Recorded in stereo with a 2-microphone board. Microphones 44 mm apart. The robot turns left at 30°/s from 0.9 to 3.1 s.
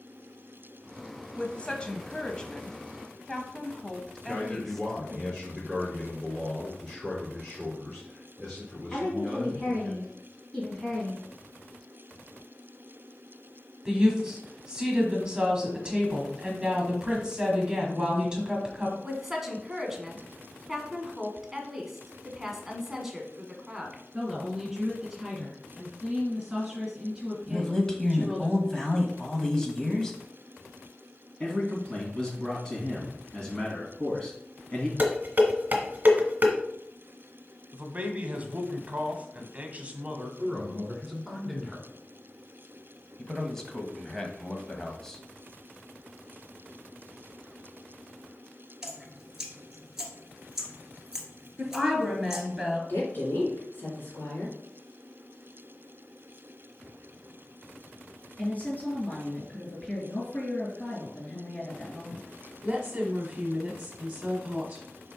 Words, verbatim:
With such encouragement, Catherine hoped at least. Neither do I, answered the guardian of the law with a shrug of his shoulders, as if it was none. I wouldn't carry you, even carry you. The youths seated themselves at the table, and now the prince said again, while he took up the cup. With such encouragement, Catherine hoped at least to pass uncensured through the crowd. Hilda only drew at the tiger, and flinging the sorceress into a pit. You have lived here in the Old Valley all these years? Every complaint was brought to him, as a matter of course, and he... If a baby has whooping cough, an anxious mother, her own mother has abandoned her. He put on his coat and hat and left the house. If I were a man, Belle... Dick, Jimmy, said the squire. Innocence on a monument could have appeared no freer of title than Henrietta at that moment. Let's simmer a few minutes and serve hot.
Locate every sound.
1.4 s a woman speaking: 25° left (ahead or behind), 1.0 m; by 5.3 s 10° left (ahead or behind), 1.0 m
4.3 s a man speaking: 15° left (ahead or behind), 3 m
8.9 s a woman speaking: 10° left (ahead or behind), 1.8 m
13.8 s a woman speaking: 20° right (ahead or behind), 1.7 m
19.0 s a woman speaking: 5° right (ahead or behind), 1.5 m
24.1 s a woman speaking: 10° right (ahead or behind), 2 m
27.5 s a man speaking: 15° left (ahead or behind), 1.2 m
31.4 s a man speaking: 15° left (ahead or behind), 2.5 m
35.0 s dishes clattering: 40° right (ahead or behind), 1.4 m
37.7 s a man speaking: 30° right (ahead or behind), 1.2 m
40.4 s a man speaking: 5° left (ahead or behind), 2 m
43.2 s a man speaking: 15° left (ahead or behind), 1.0 m
48.8 s dripping: 15° right (ahead or behind), 1.9 m
51.6 s a woman speaking: 5° right (ahead or behind), 2.5 m
52.9 s a woman speaking: 45° left (ahead or behind), 3 m
58.4 s a woman speaking: 35° left (ahead or behind), 4 m
62.6 s a woman speaking: 15° right (ahead or behind), 1.4 m